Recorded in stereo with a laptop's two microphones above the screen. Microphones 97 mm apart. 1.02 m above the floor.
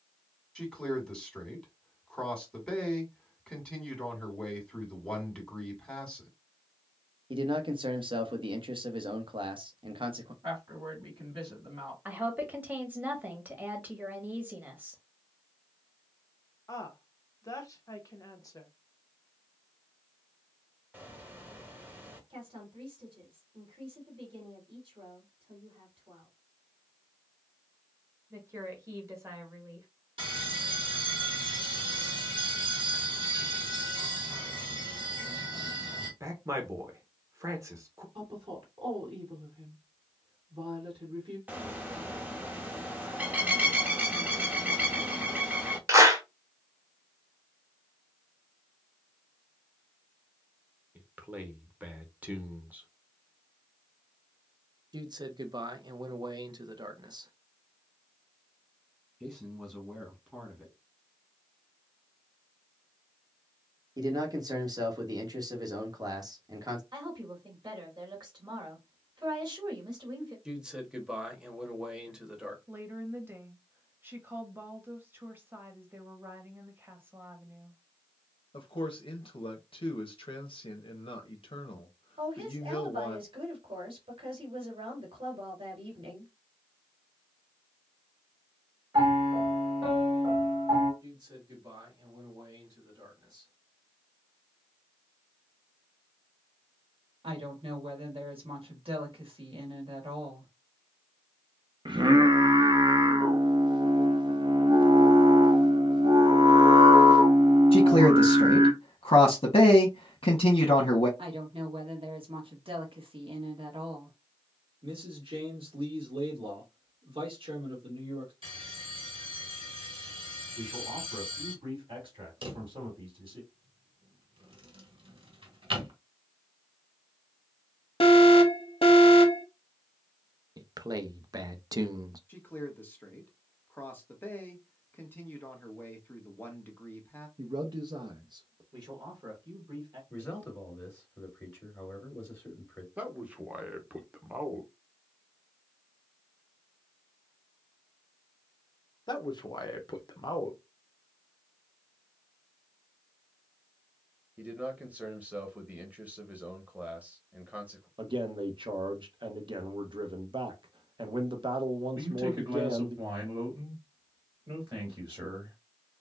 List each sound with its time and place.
0.6 s a man speaking: 10° left (ahead or behind), 2 m
7.3 s a man speaking: 60° right (ahead or behind), 0.8 m
10.4 s a woman speaking: 75° right (ahead or behind), 2 m
12.1 s a woman speaking: 20° right (ahead or behind), 1.3 m
16.7 s a woman speaking: 35° left (ahead or behind), 1.0 m
20.9 s a bird: 20° right (ahead or behind), 1.3 m
22.3 s a woman speaking: 65° right (ahead or behind), 2 m
28.3 s a woman speaking: 30° right (ahead or behind), 1.0 m
30.2 s a bell: 55° right (ahead or behind), 1.6 m
36.2 s a man speaking: 30° right (ahead or behind), 0.8 m
38.1 s a woman speaking: 65° right (ahead or behind), 1.9 m
41.5 s a bird: 20° right (ahead or behind), 0.9 m
45.9 s a clap: 35° right (ahead or behind), 1.1 m
51.0 s a man speaking: 15° right (ahead or behind), 0.6 m
54.9 s a man speaking: 50° right (ahead or behind), 0.6 m
59.2 s a man speaking: 10° right (ahead or behind), 0.9 m
64.0 s a man speaking: 45° right (ahead or behind), 1.1 m
66.9 s a woman speaking: 45° right (ahead or behind), 1.9 m
70.5 s a man speaking: 10° right (ahead or behind), 1.3 m
72.7 s a woman speaking: 25° right (ahead or behind), 1.3 m
78.5 s a man speaking: 65° left (ahead or behind), 0.9 m
82.2 s a woman speaking: 70° right (ahead or behind), 2 m
88.9 s a piano: 45° right (ahead or behind), 1.8 m
91.0 s a man speaking: 40° right (ahead or behind), 1.8 m
97.2 s a woman speaking: 70° right (ahead or behind), 1.6 m
101.8 s singing: 55° right (ahead or behind), 0.6 m
107.7 s a man speaking: 70° left (ahead or behind), 1.1 m
111.2 s a woman speaking: 65° right (ahead or behind), 1.1 m
114.8 s a man speaking: 70° right (ahead or behind), 1.2 m
118.4 s a bell: 65° right (ahead or behind), 2 m
120.5 s a man speaking: 60° right (ahead or behind), 2 m
122.4 s a drawer: 65° right (ahead or behind), 1.5 m
128.0 s an alarm: 70° left (ahead or behind), 0.8 m
130.6 s a man speaking: 45° right (ahead or behind), 0.6 m
132.3 s a man speaking: 20° left (ahead or behind), 1.2 m
137.4 s a man speaking: 50° right (ahead or behind), 0.6 m
138.7 s a man speaking: 45° right (ahead or behind), 1.2 m
140.1 s a man speaking: 20° left (ahead or behind), 1.9 m
143.0 s a man speaking: 15° right (ahead or behind), 0.6 m
149.1 s a man speaking: 50° left (ahead or behind), 0.7 m
154.4 s a man speaking: 15° right (ahead or behind), 0.7 m
158.0 s a man speaking: 60° right (ahead or behind), 0.8 m
161.9 s a man speaking: 50° right (ahead or behind), 1.9 m